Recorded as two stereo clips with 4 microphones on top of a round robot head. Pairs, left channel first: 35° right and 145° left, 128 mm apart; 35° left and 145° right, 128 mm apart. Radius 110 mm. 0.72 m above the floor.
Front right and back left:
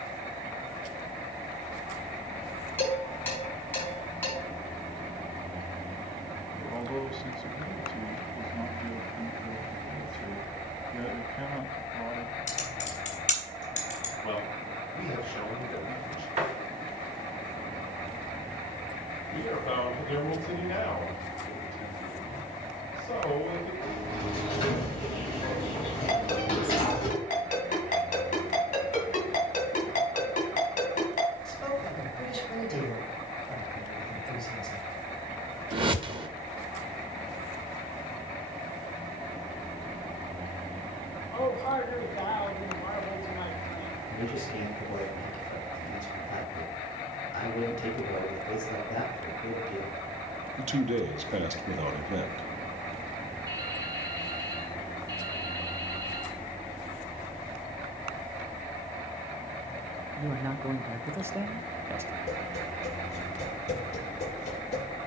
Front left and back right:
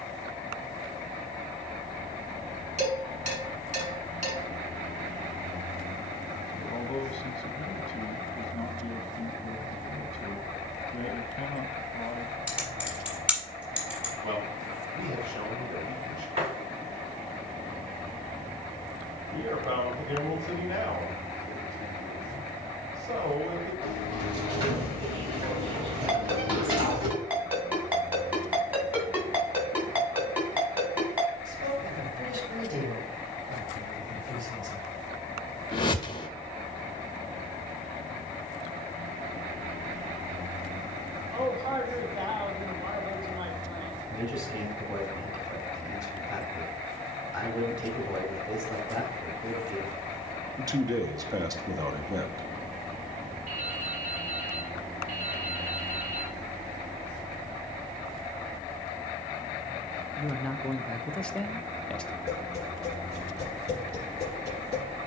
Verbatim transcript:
Although sensibility is not built into nature, yet it cannot lie. Well, we have shown that we can change. We are bound for the Emerald City now. So, if it... Spoke like a British grenadier. Confused himself. Oh, harder thou than marble to my flame. You just scanned the boy and answered backward. I wouldn't take a boy with a face like that for a good gift. Two days passed without event. You are not going back with us then? Asked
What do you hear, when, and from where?
2.8 s dishes clattering: 110° right, 4.5 m
6.6 s a man speaking: 55° left, 0.8 m
12.5 s typing on a keyboard: 65° right, 1.9 m
14.2 s a man speaking: 90° right, 4 m
16.4 s a door slam: 175° left, 2.5 m
19.3 s a man speaking: 80° right, 4 m
23.8 s a sliding door: 90° right, 4 m
26.1 s a ringtone: 65° right, 3 m
31.4 s a man speaking: 120° right, 4 m
35.7 s a whoosh: 90° left, 0.7 m
41.3 s a man speaking: 95° right, 2 m
44.1 s a man speaking: 65° right, 4 m
50.6 s a man speaking: 155° left, 1.0 m
53.5 s dripping: 155° right, 1.6 m
60.2 s a man speaking: 105° left, 0.6 m
62.3 s tapping: 80° right, 4 m